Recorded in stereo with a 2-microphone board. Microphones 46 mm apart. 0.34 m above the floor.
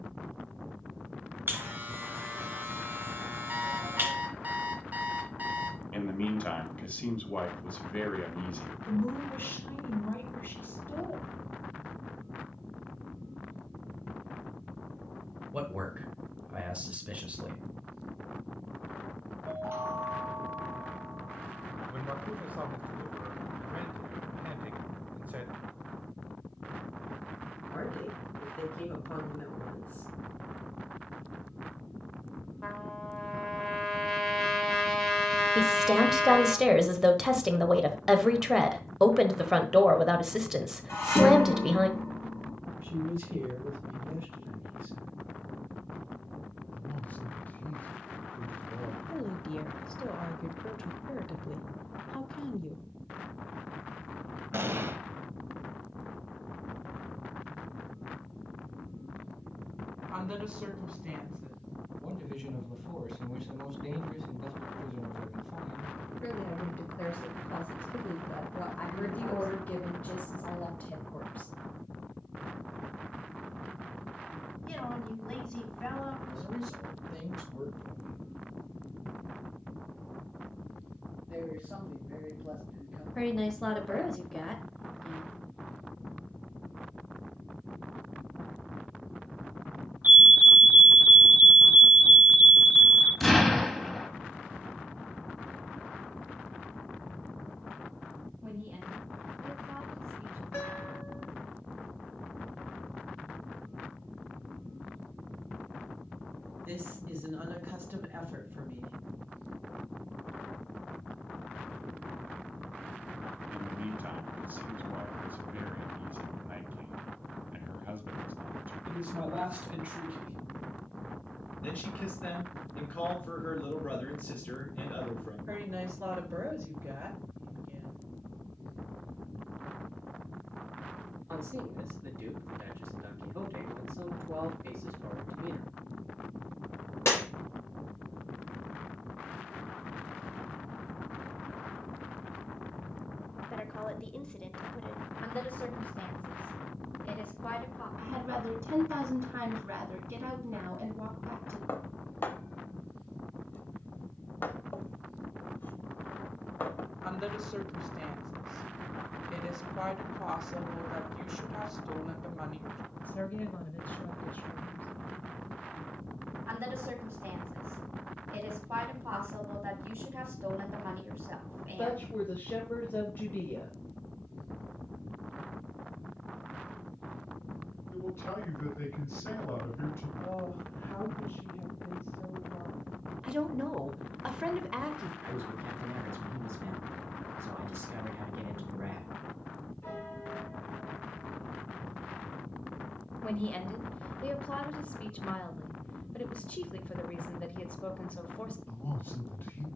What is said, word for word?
In the meantime, Cassim's wife was very uneasy. The moon was shining right where she stood. What work? I asked suspiciously. When Markufa saw his deliverer, he ran to him, panting, and said, "Hardly, if they came upon him at once." He stamped down the stairs as though testing the weight of every tread, opened the front door without assistance, slammed it behind. "She was here with me yesterday," he said. "The walls look heat," breathed Laura. "Billy, dear," still argued Gertrude irritably. "How can you?" Under the circumstances. One division of La Force in which the most dangerous and desperate prisoners are confined. Clearly I didn't declare so positively, but what I heard the order given just as I left headquarters. Get on, you lazy fellow. As a result, things worked poorly. There's something very pleasant in company. Pretty nice lot of burros you've got. Yeah. When he ended, they applauded his speech and began. This is an unaccustomed effort for me. In the meantime, Cassim's wife was very uneasy when night came, and her husband was not returning. "It is my last entreaty." Then she kissed them and called for her little brother and sister and other friends. "Pretty nice lot of burros you've got," he began. On seeing this, the Duke, the Duchess, and Don Quixote went some twelve paces forward to meet her. Better call it the incident, I put in. "Under the circumstances. It is quite a pop. I had rather, ten thousand times rather, get out now and walk back to..." "Under the circumstances, it is quite impossible that you should have stolen the money." Sergei Ivanovich shrugged his shoulders. "Under the circumstances, it is quite impossible that you should have stolen the money yourself, and..." "Such were the shepherds of Judea." "It will tell you that they can sail out of here to..." "Oh, how could she have been so wrong?" "I don't know. A friend of Aki..." "I was with Captain Aritz when he was found, so I discovered how to get into the raft." When he ended, they applauded his speech mildly, but it was chiefly for the reason that he had spoken so forcibly. "The walls look heat."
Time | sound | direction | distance
1.5 | a buzzer | 55° right (ahead or behind) | 2.5 m
3.5 | an alarm clock | 40° right (ahead or behind) | 0.8 m
5.9 | a man speaking | 30° left (ahead or behind) | 1.5 m
8.9 | a woman speaking | 50° left (ahead or behind) | 1.8 m
15.5 | a man speaking | 30° right (ahead or behind) | 1.1 m
19.5 | a chime | 70° right (ahead or behind) | 1.2 m
21.9 | a man speaking | 35° right (ahead or behind) | 1.1 m
27.7 | a woman speaking | 40° left (ahead or behind) | 4.5 m
32.6 | a trumpet | 10° left (ahead or behind) | 1.2 m
35.5 | a woman speaking | 10° right (ahead or behind) | 1.3 m
40.9 | dishes clattering | 75° left (ahead or behind) | 4.5 m
42.8 | a man speaking | 60° right (ahead or behind) | 4 m
46.7 | a man speaking | 35° left (ahead or behind) | 1.1 m
48.9 | a woman speaking | 15° left (ahead or behind) | 0.9 m
54.5 | an explosion | 65° right (ahead or behind) | 0.6 m
60.1 | a woman speaking | 30° right (ahead or behind) | 3 m
62.0 | a man speaking | 5° right (ahead or behind) | 2.5 m
66.2 | a woman speaking | 50° left (ahead or behind) | 4 m
68.8 | a woman speaking | 35° left (ahead or behind) | 1.5 m
74.7 | a woman speaking | 20° left (ahead or behind) | 2.5 m
76.2 | a man speaking | 10° right (ahead or behind) | 1.7 m
81.3 | a man speaking | 30° right (ahead or behind) | 2 m
83.2 | a woman speaking | 10° left (ahead or behind) | 1.0 m
90.0 | a fire alarm | 35° right (ahead or behind) | 2.5 m
93.2 | an explosion | centre (ahead or behind) | 1.3 m
98.4 | a woman speaking | 55° right (ahead or behind) | 2 m
100.5 | a guitar | 70° left (ahead or behind) | 4.5 m
106.7 | a woman speaking | 55° right (ahead or behind) | 3.5 m
113.5 | a man speaking | 45° right (ahead or behind) | 1.5 m
118.8 | a man speaking | 35° right (ahead or behind) | 1.9 m
121.6 | a man speaking | 35° left (ahead or behind) | 4 m
125.5 | a woman speaking | 75° right (ahead or behind) | 4.5 m
131.3 | a man speaking | 70° right (ahead or behind) | 3.5 m
137.1 | breaking glass | 75° left (ahead or behind) | 4 m
143.5 | a woman speaking | 20° left (ahead or behind) | 0.8 m
145.2 | a woman speaking | 35° left (ahead or behind) | 1.6 m
148.0 | a woman speaking | 80° right | 4 m
151.7 | dishes clattering | 45° left (ahead or behind) | 0.8 m
157.0 | a woman speaking | 10° right (ahead or behind) | 1.3 m
163.0 | a woman speaking | 40° left (ahead or behind) | 1.2 m
166.5 | a woman speaking | 60° right (ahead or behind) | 2.5 m
171.8 | a woman speaking | 45° left (ahead or behind) | 1.4 m
177.9 | a man speaking | 70° left (ahead or behind) | 4 m
180.2 | a woman speaking | 60° left (ahead or behind) | 2.5 m
183.2 | a woman speaking | 20° right (ahead or behind) | 0.9 m
185.2 | a man speaking | 65° right (ahead or behind) | 3 m
189.8 | a piano | 55° left (ahead or behind) | 4.5 m
193.2 | a woman speaking | 30° left (ahead or behind) | 1.1 m
198.7 | a man speaking | 50° left (ahead or behind) | 2 m